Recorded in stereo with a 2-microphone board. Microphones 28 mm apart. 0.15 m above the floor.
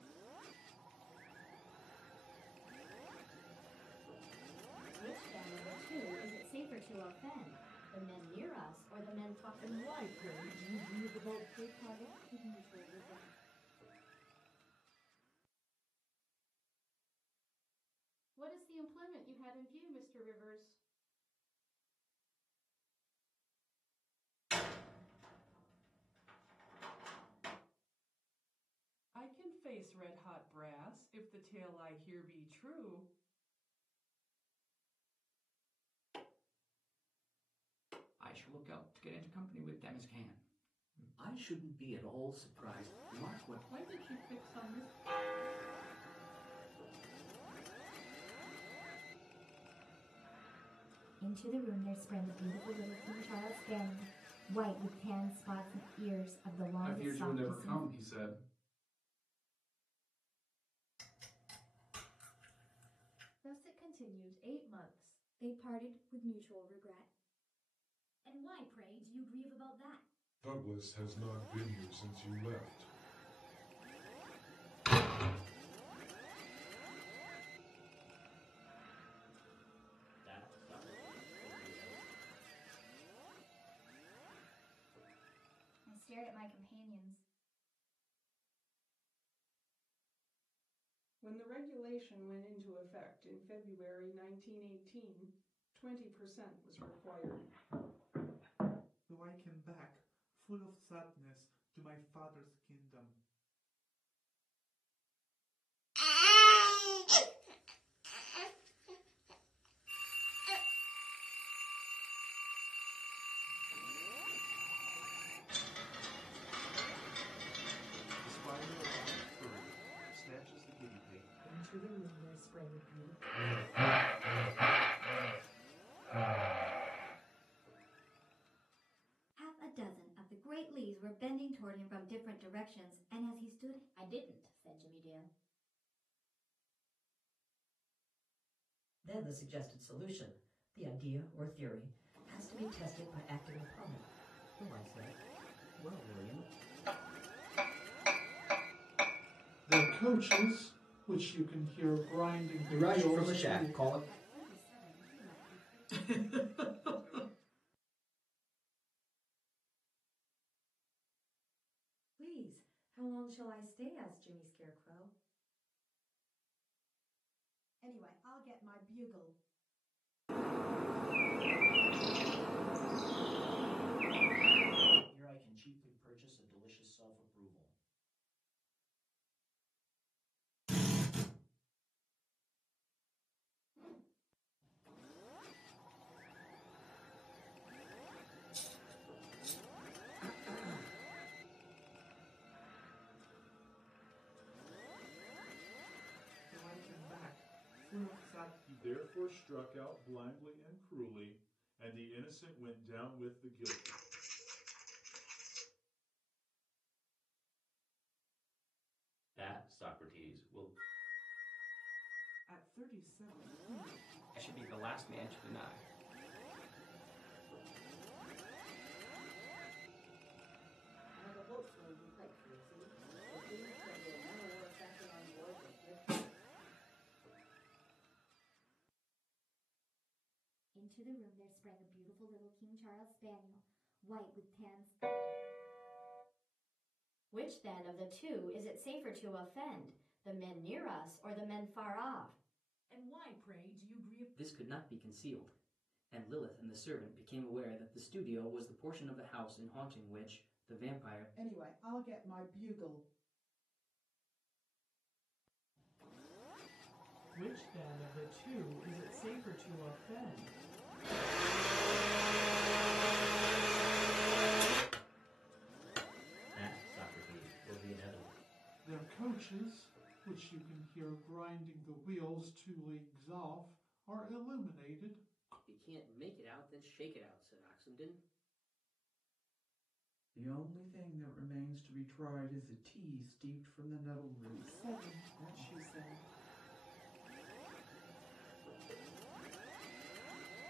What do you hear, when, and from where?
5.0 s a woman speaking: 30° right (ahead or behind), 2 m; by 9.5 s 5° left (ahead or behind), 1.7 m
9.6 s a woman speaking: 10° left (ahead or behind), 2.0 m
11.6 s a woman speaking: 30° right (ahead or behind), 1.4 m
18.4 s a woman speaking: 15° right (ahead or behind), 1.1 m
24.5 s a door slam: 15° right (ahead or behind), 1.9 m
29.1 s a woman speaking: 20° right (ahead or behind), 1.0 m
36.1 s chopping: 20° right (ahead or behind), 2.5 m
38.2 s a man speaking: 20° right (ahead or behind), 1.0 m
41.2 s a man speaking: 20° right (ahead or behind), 1.5 m
43.7 s a woman speaking: 35° right (ahead or behind), 1.6 m
45.0 s a bell: 10° right (ahead or behind), 1.8 m
51.2 s a woman speaking: 30° left (ahead or behind), 1.4 m
56.8 s a man speaking: 5° right (ahead or behind), 1.5 m
61.0 s a pop: 35° right (ahead or behind), 1.8 m
63.4 s a woman speaking: 20° right (ahead or behind), 1.6 m
65.4 s a woman speaking: centre (ahead or behind), 2 m
68.2 s a woman speaking: 10° left (ahead or behind), 2 m
70.4 s a man speaking: 30° right (ahead or behind), 2 m
74.8 s a door slam: 20° left (ahead or behind), 0.9 m
80.2 s a man speaking: 20° right (ahead or behind), 1.6 m
85.9 s a woman speaking: 20° right (ahead or behind), 1.5 m
91.2 s a woman speaking: 5° right (ahead or behind), 3 m
96.8 s footsteps: 30° left (ahead or behind), 1.1 m; by 98.8 s 35° right (ahead or behind), 0.6 m
99.1 s a man speaking: 15° left (ahead or behind), 1.4 m
106.0 s a baby crying: 30° left (ahead or behind), 0.6 m
109.9 s a phone ringing: 30° left (ahead or behind), 0.7 m
115.5 s a chime: 30° left (ahead or behind), 1.5 m
118.2 s a man speaking: 5° right (ahead or behind), 1.1 m
121.4 s a woman speaking: 40° right (ahead or behind), 1.6 m
123.2 s breathing: 5° left (ahead or behind), 0.5 m
129.4 s a woman speaking: 35° right (ahead or behind), 1.5 m
134.0 s a woman speaking: 20° right (ahead or behind), 2 m
139.0 s a man speaking: 30° right (ahead or behind), 2 m
144.6 s a man speaking: 20° left (ahead or behind), 1.3 m
146.9 s hammering: 50° right (ahead or behind), 0.8 m
149.7 s a man speaking: centre (ahead or behind), 1.9 m
152.7 s a man speaking: 5° left (ahead or behind), 1.6 m
154.1 s a woman speaking: 15° left (ahead or behind), 1.6 m
155.9 s a giggle: 10° left (ahead or behind), 0.9 m
162.2 s a woman speaking: 35° right (ahead or behind), 1.6 m
167.8 s a woman speaking: 20° right (ahead or behind), 1.0 m
170.3 s a bird: 15° right (ahead or behind), 0.5 m
175.1 s a man speaking: 10° right (ahead or behind), 3 m
180.7 s a drill: 15° right (ahead or behind), 1.7 m
183.8 s a whoosh: 35° right (ahead or behind), 2.5 m
188.5 s a dropped coin: 20° left (ahead or behind), 0.7 m
190.2 s throat clearing: 55° right (ahead or behind), 0.5 m
196.5 s a man speaking: 10° right (ahead or behind), 1.5 m
198.7 s a man speaking: 5° right (ahead or behind), 1.2 m
203.7 s scissors: 10° right (ahead or behind), 0.6 m
209.4 s a man speaking: 15° right (ahead or behind), 2.5 m
210.8 s a flute: centre (ahead or behind), 3 m
212.5 s a woman speaking: 25° right (ahead or behind), 1.1 m
214.3 s a man speaking: 20° right (ahead or behind), 1.1 m
221.2 s a man speaking: 5° left (ahead or behind), 1.6 m
226.1 s a snare drum: 15° left (ahead or behind), 1.7 m
230.8 s a woman speaking: 40° right (ahead or behind), 2 m
235.0 s a piano: 15° right (ahead or behind), 0.8 m
237.3 s a woman speaking: 10° right (ahead or behind), 1.5 m
242.9 s a woman speaking: 20° left (ahead or behind), 1.1 m
244.4 s a man speaking: 5° left (ahead or behind), 1.9 m
251.4 s a woman speaking: 10° right (ahead or behind), 2.5 m
257.4 s a woman speaking: 20° left (ahead or behind), 1.9 m
261.0 s a blender: centre (ahead or behind), 2.5 m
264.9 s a clunk: 40° left (ahead or behind), 0.7 m
266.6 s a man speaking: 25° left (ahead or behind), 2.0 m
268.9 s a man speaking: 20° right (ahead or behind), 1.1 m
275.7 s a man speaking: 20° right (ahead or behind), 1.3 m
280.4 s a woman speaking: 15° right (ahead or behind), 2 m
284.6 s a woman speaking: centre (ahead or behind), 3 m
288.9 s a cowbell: 60° right (ahead or behind), 1.0 m